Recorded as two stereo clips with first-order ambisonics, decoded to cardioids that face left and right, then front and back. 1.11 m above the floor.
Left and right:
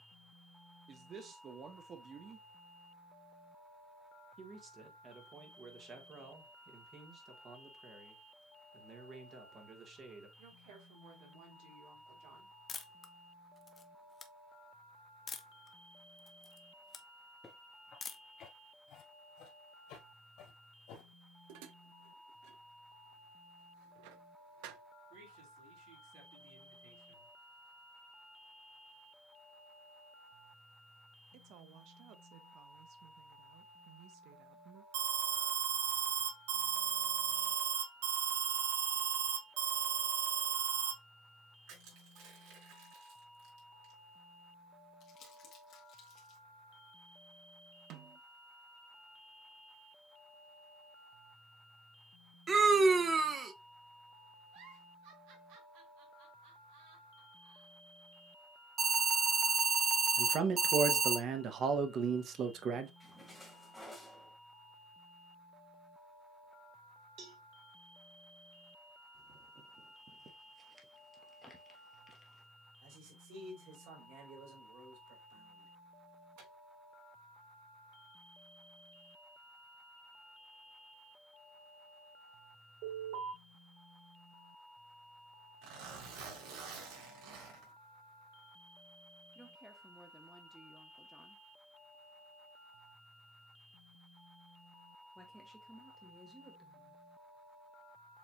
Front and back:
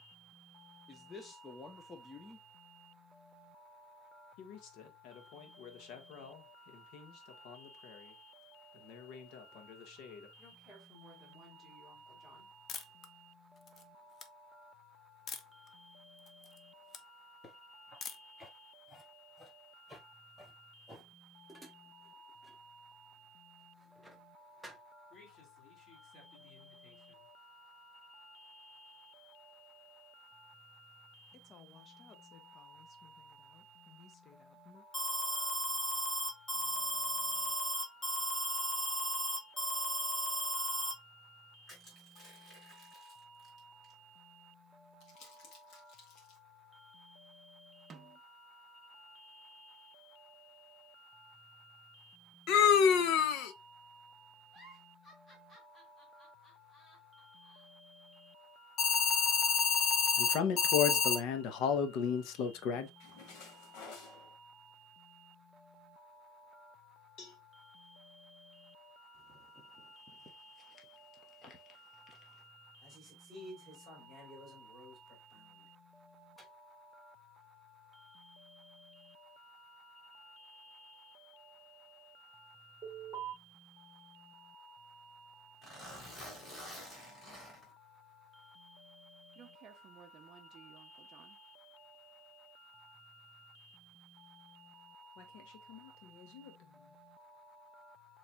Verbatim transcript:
Is this the wonderful beauty? He reached it at a point where the chaparral impinged upon the prairie, and there reined up under the shade. You don't care for more than one, do you, Uncle John? Graciously, she accepted the invitation. It's all washed out, said Polly, smoothing it out, and he stayed out in the... And from it towards the land, a hollow glen slopes gradually. As he succeeds, his somnambulism grows profound. You don't care for more than one, do you, Uncle John? Why can't she come out to me as you have done?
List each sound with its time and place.
0.9 s a man speaking: 60° right, 0.7 m
4.4 s a man speaking: 25° right, 1.5 m
10.4 s a woman speaking: 90° right, 3 m
12.7 s a camera shutter: 35° left, 0.6 m
17.4 s footsteps: 30° left, 1.1 m; by 21.0 s 90° left, 2.5 m
21.5 s dishes clattering: 90° right, 0.7 m
25.1 s a man speaking: 65° right, 3.5 m
31.3 s a woman speaking: 60° right, 0.7 m
34.9 s an alarm: 80° right, 1.2 m
41.7 s crushing: 75° right, 4 m
45.0 s crumpling: 40° left, 1.7 m
47.9 s a snare drum: 120° right, 0.5 m
52.5 s a scream: 20° right, 0.6 m
54.5 s a giggle: 80° right, 2 m
58.8 s an alarm: 35° right, 0.7 m
60.2 s a man speaking: 35° right, 0.8 m
63.0 s a splash: straight ahead, 1.7 m
67.2 s a cowbell: 50° right, 1.3 m
69.1 s footsteps: 85° right, 1.5 m; by 72.5 s 45° left, 1.4 m
72.8 s a man speaking: 85° right, 3.5 m
76.4 s a microwave: 85° right, 4.5 m
82.8 s an alarm: 90° right, 4 m
85.6 s a zipper: 75° right, 3.5 m
89.3 s a woman speaking: 175° right, 0.5 m
95.2 s a woman speaking: 5° right, 1.6 m